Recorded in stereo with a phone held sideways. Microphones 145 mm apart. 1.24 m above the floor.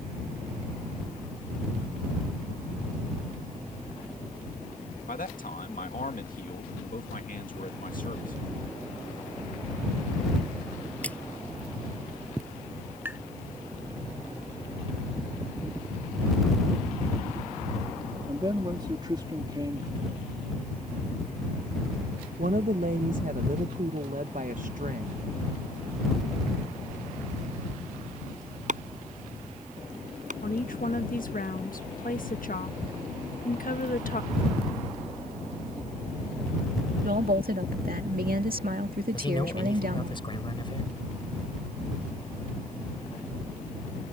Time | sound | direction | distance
5.1 | a man speaking | 70° left (ahead or behind) | ?
11.0 | a splash | 10° left (ahead or behind) | ?
13.1 | tapping | 15° right (ahead or behind) | ?
18.3 | a man speaking | 30° right (ahead or behind) | ?
22.4 | a woman speaking | 65° right (ahead or behind) | ?
28.7 | chopping | 60° right (ahead or behind) | ?
30.4 | a woman speaking | 70° left (ahead or behind) | ?
37.0 | a woman speaking | 85° right | ?
39.1 | a man speaking | 35° left (ahead or behind) | ?